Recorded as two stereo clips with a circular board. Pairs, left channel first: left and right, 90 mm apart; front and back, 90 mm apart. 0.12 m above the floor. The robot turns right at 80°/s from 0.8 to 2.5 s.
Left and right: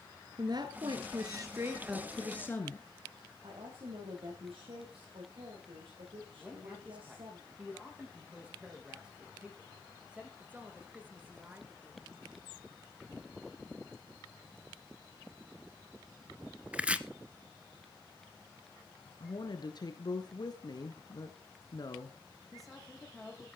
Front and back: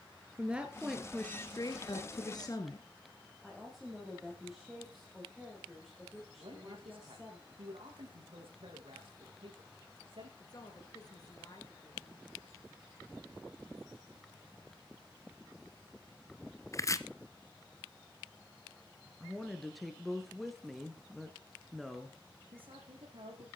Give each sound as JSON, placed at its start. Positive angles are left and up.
{"t": 0.4, "sound": "a woman speaking", "azimuth_deg": -105, "distance_m": 1.8}
{"t": 3.4, "sound": "a woman speaking", "azimuth_deg": -90, "distance_m": 9.5}
{"t": 6.4, "sound": "a man speaking", "azimuth_deg": -165, "distance_m": 6.5}
{"t": 10.4, "sound": "a woman speaking", "azimuth_deg": -25, "distance_m": 2.5}
{"t": 16.7, "sound": "chopping", "azimuth_deg": -20, "distance_m": 1.0}
{"t": 19.2, "sound": "a woman speaking", "azimuth_deg": 90, "distance_m": 2.5}
{"t": 22.5, "sound": "a woman speaking", "azimuth_deg": 180, "distance_m": 7.0}